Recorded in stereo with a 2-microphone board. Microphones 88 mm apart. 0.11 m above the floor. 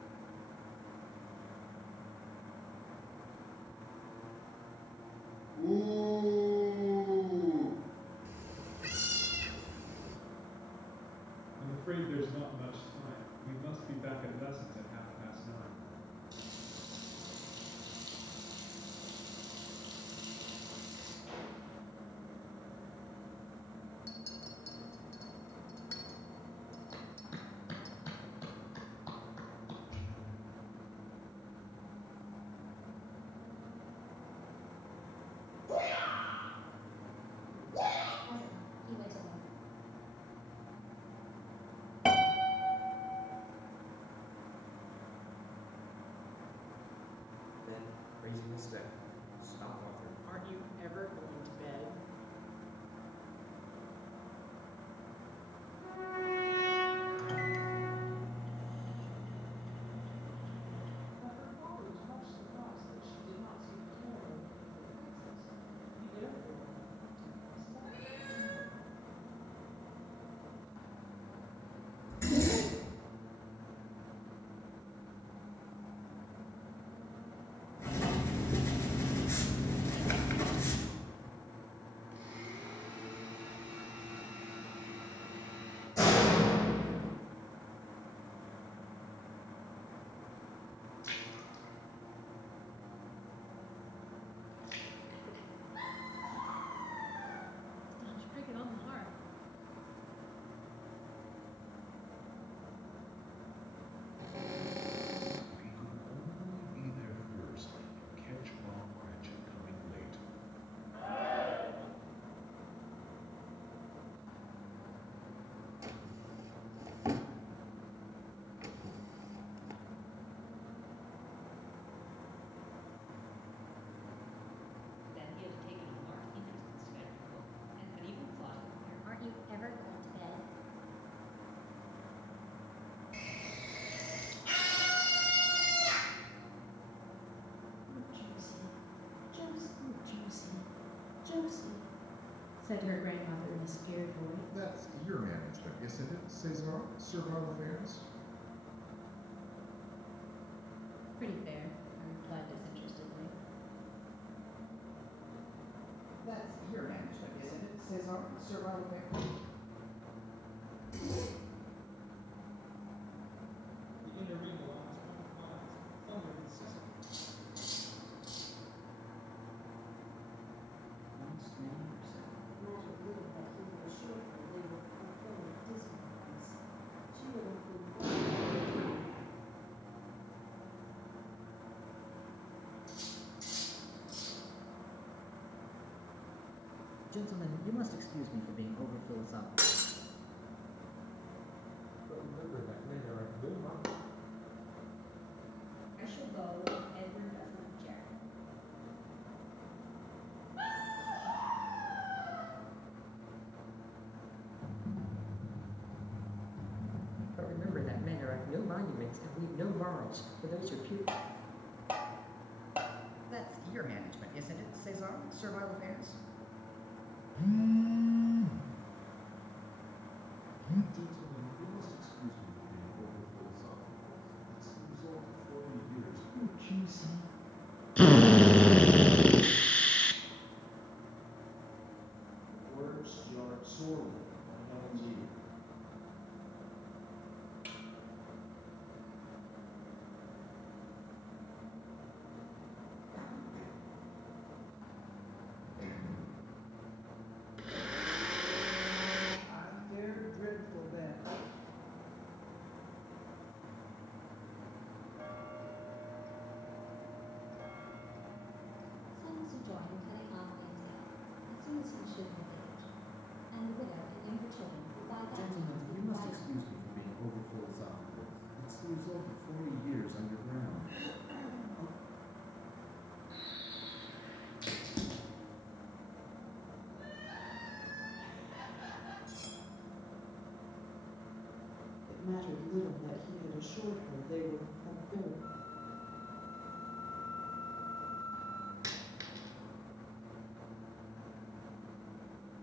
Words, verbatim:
Ooh. I'm afraid there's not much time. We must be back at lessons at half past nine. He went alone. Then, raising his step, stop, Arthur. Aren't you ever going to bed? But her father was much surprised that she did not speak clearly of the princess. He therefore appointed a second chamber. Don't you pick it on the heart. He could only be there first and catch Mom Cratchit coming late. Then he had taken a marked interest in Sverdrikov and had even thought of... Arthur, aren't you ever going to bed? Oh, Josie, just oh, Josie, Josie, said her grandmother in a scared voice. That's your management, isn't it, Cesar, Sir Boniface? Pretty fair, I replied disinterestedly. That's your management, isn't it, Cesar, Sir Boniface? The inner arena lies twenty miles somewhere incessantly. Once, many years ago. It mattered little that he had assured her they were a very dismal place. She would have been well. Gentlemen, you must excuse me for being over-philosophical. But remember that men are at your mind. I shall go if Edward doesn't object. But remember that men are no monuments and leave no morals for those who pew... That's your management, isn't it, Cesar, Sir Boniface? Gentlemen, you must excuse me for being over-philosophical. It's the result of forty years of... Oh, Josie. The words jarred sorely on Helen's ear. I fared dreadful then. Son was enjoying cutting off a tail as soon as he should hit age, and the widow and younger children would by that Gentlemen, means you must excuse me for being over-philosophical. It's the result of forty years underground. Oh. It mattered little that he had assured her they were a very...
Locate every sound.
5.6 s a shout: 45° left (ahead or behind), 2.5 m; by 7.8 s 10° right (ahead or behind), 2 m
8.2 s a cat meowing: 25° right (ahead or behind), 0.7 m
11.6 s a man speaking: 10° right (ahead or behind), 1.5 m
16.3 s a running tap: 45° right (ahead or behind), 2.0 m
21.3 s a gunshot: 5° right (ahead or behind), 3 m
24.1 s a clink: 30° left (ahead or behind), 1.1 m
26.9 s a clap: 30° left (ahead or behind), 3.5 m
29.9 s a pop: 40° left (ahead or behind), 2.5 m
35.7 s a shout: 35° left (ahead or behind), 2.5 m
38.3 s a woman speaking: 25° right (ahead or behind), 4.5 m
42.0 s a piano: 5° right (ahead or behind), 0.8 m
47.7 s a man speaking: 35° left (ahead or behind), 1.6 m
50.2 s a woman speaking: 15° left (ahead or behind), 1.5 m
55.8 s a trumpet: 40° left (ahead or behind), 1.5 m
57.2 s a microwave: centre (ahead or behind), 1.2 m
61.2 s a woman speaking: 5° right (ahead or behind), 3.5 m
67.8 s a cat meowing: 20° left (ahead or behind), 1.3 m
72.1 s a zipper: 30° left (ahead or behind), 1.5 m
77.8 s writing: 30° left (ahead or behind), 1.2 m
82.1 s a blender: 20° right (ahead or behind), 2.5 m
86.0 s a door slam: 35° left (ahead or behind), 4 m
91.0 s a splash: 30° left (ahead or behind), 1.9 m
95.7 s laughter: 50° left (ahead or behind), 2 m
97.9 s a woman speaking: 15° left (ahead or behind), 1.3 m
104.2 s a cupboard door: 35° right (ahead or behind), 0.7 m
105.5 s a man speaking: 5° right (ahead or behind), 2 m
110.9 s a shout: 20° left (ahead or behind), 1.1 m
115.8 s a drawer: 40° right (ahead or behind), 0.6 m
125.2 s a man speaking: centre (ahead or behind), 3.5 m
129.0 s a woman speaking: 20° left (ahead or behind), 1.3 m
133.1 s a running tap: 10° left (ahead or behind), 1.5 m
134.4 s a scream: 20° left (ahead or behind), 4.5 m
137.9 s a woman speaking: 60° left (ahead or behind), 3.5 m
139.8 s a woman speaking: 40° left (ahead or behind), 1.8 m
144.5 s a man speaking: 40° right (ahead or behind), 2 m
151.2 s a woman speaking: 15° left (ahead or behind), 2 m
156.2 s a man speaking: 60° left (ahead or behind), 3 m
159.1 s a crack: 65° left (ahead or behind), 1.9 m
160.8 s a zipper: 30° left (ahead or behind), 1.9 m
164.0 s a man speaking: 40° right (ahead or behind), 3 m
167.0 s cutlery clinking: 55° left (ahead or behind), 2 m
171.2 s a man speaking: 5° right (ahead or behind), 1.3 m
172.5 s a woman speaking: 15° left (ahead or behind), 4 m
177.9 s an explosion: 20° right (ahead or behind), 3 m
182.9 s cutlery clinking: 50° left (ahead or behind), 4 m
187.1 s a man speaking: 25° left (ahead or behind), 1.1 m
189.6 s breaking glass: 25° right (ahead or behind), 0.7 m
192.1 s a man speaking: 45° left (ahead or behind), 4 m
193.8 s chopping: 10° right (ahead or behind), 1.1 m
196.0 s a woman speaking: 5° left (ahead or behind), 3 m
200.6 s laughter: 20° right (ahead or behind), 4.5 m
204.6 s typing on a keyboard: 45° left (ahead or behind), 2.5 m
207.4 s a man speaking: 20° left (ahead or behind), 1.2 m
211.1 s tapping: 20° right (ahead or behind), 1.2 m
213.3 s a man speaking: 15° right (ahead or behind), 1.2 m
217.3 s a phone buzzing: 20° left (ahead or behind), 0.8 m
220.9 s a man speaking: 50° left (ahead or behind), 4.5 m
226.3 s a woman speaking: 30° right (ahead or behind), 3 m
228.0 s a drill: 15° left (ahead or behind), 0.5 m
232.5 s a man speaking: 65° left (ahead or behind), 3.5 m
237.7 s a snare drum: 20° right (ahead or behind), 1.6 m
243.1 s a cough: 5° left (ahead or behind), 4 m
247.6 s a blender: 10° right (ahead or behind), 0.6 m
249.5 s a woman speaking: 45° left (ahead or behind), 2 m
251.2 s a gunshot: 35° right (ahead or behind), 1.2 m
255.2 s ticking: 25° right (ahead or behind), 1.0 m
259.1 s a woman speaking: 45° left (ahead or behind), 3 m
265.3 s a man speaking: 30° left (ahead or behind), 1.3 m
270.9 s throat clearing: 20° right (ahead or behind), 0.9 m
273.3 s a bird: 35° right (ahead or behind), 5 m
274.6 s a crack: 55° left (ahead or behind), 2.5 m
276.9 s crying: 10° left (ahead or behind), 3 m
279.3 s cutlery clinking: 45° left (ahead or behind), 1.3 m
282.1 s a woman speaking: 40° left (ahead or behind), 3 m
285.4 s a flute: 10° left (ahead or behind), 1.0 m
288.8 s a dropped coin: 40° right (ahead or behind), 0.8 m